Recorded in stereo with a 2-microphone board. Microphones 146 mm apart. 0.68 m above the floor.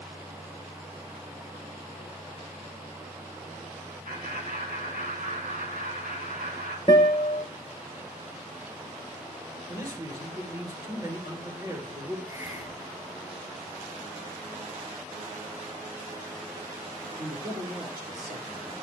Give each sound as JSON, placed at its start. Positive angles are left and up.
{"t": 4.0, "sound": "laughter", "side_deg": -70, "distance_m": 5.0}
{"t": 6.9, "sound": "a guitar", "side_deg": 30, "distance_m": 1.4}
{"t": 9.7, "sound": "a man speaking", "side_deg": -25, "distance_m": 2.0}
{"t": 12.3, "sound": "a hiss", "side_deg": -20, "distance_m": 3.5}
{"t": 17.2, "sound": "a man speaking", "side_deg": -25, "distance_m": 2.0}